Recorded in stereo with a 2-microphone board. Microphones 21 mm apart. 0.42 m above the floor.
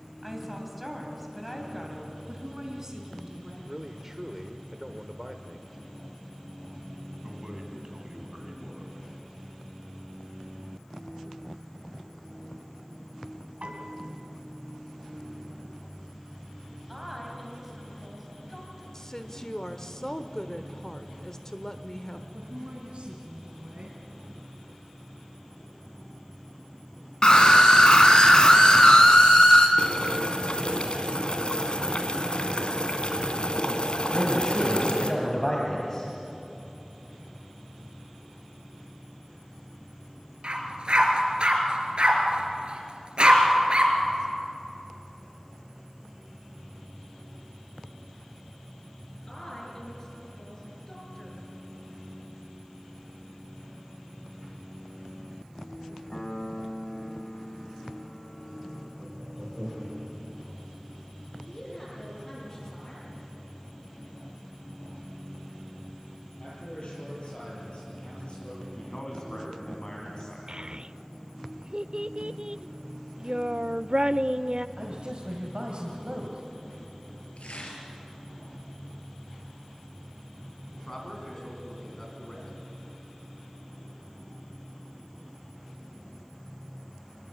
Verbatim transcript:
I saw stars, but I've got it. But who are you seeking to bring? Really and truly, I don't want to buy things. Nobody can tell me where you are. I am Mister Doctor. Since you are so good at heart as to let me have... But who are you seeking? You're running. I was just going to buy some clothes. Proper officials will conduct the rest.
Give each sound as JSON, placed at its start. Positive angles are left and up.
{"t": 0.2, "sound": "a woman speaking", "side_deg": 0, "distance_m": 3.5}
{"t": 2.3, "sound": "a woman speaking", "side_deg": -25, "distance_m": 4.0}
{"t": 3.7, "sound": "a man speaking", "side_deg": -15, "distance_m": 1.1}
{"t": 7.2, "sound": "a man speaking", "side_deg": -35, "distance_m": 4.0}
{"t": 13.6, "sound": "a piano", "side_deg": -70, "distance_m": 2.5}
{"t": 16.9, "sound": "a woman speaking", "side_deg": -5, "distance_m": 3.0}
{"t": 18.9, "sound": "a woman speaking", "side_deg": 30, "distance_m": 0.9}
{"t": 22.3, "sound": "a woman speaking", "side_deg": -75, "distance_m": 4.0}
{"t": 27.2, "sound": "a scream", "side_deg": 45, "distance_m": 3.5}
{"t": 29.8, "sound": "boiling", "side_deg": 55, "distance_m": 1.9}
{"t": 34.1, "sound": "a man speaking", "side_deg": 25, "distance_m": 3.0}
{"t": 40.4, "sound": "a dog barking", "side_deg": -55, "distance_m": 3.0}
{"t": 49.3, "sound": "a woman speaking", "side_deg": 35, "distance_m": 7.5}
{"t": 56.1, "sound": "a piano", "side_deg": 35, "distance_m": 4.0}
{"t": 59.0, "sound": "laughter", "side_deg": -10, "distance_m": 9.5}
{"t": 61.5, "sound": "a woman speaking", "side_deg": 40, "distance_m": 10.0}
{"t": 66.4, "sound": "a man speaking", "side_deg": 60, "distance_m": 9.5}
{"t": 68.8, "sound": "a man speaking", "side_deg": 45, "distance_m": 3.0}
{"t": 70.5, "sound": "a child speaking", "side_deg": -40, "distance_m": 0.5}
{"t": 74.8, "sound": "a man speaking", "side_deg": -55, "distance_m": 2.5}
{"t": 77.4, "sound": "tearing paper", "side_deg": 85, "distance_m": 4.0}
{"t": 80.7, "sound": "a man speaking", "side_deg": 25, "distance_m": 3.5}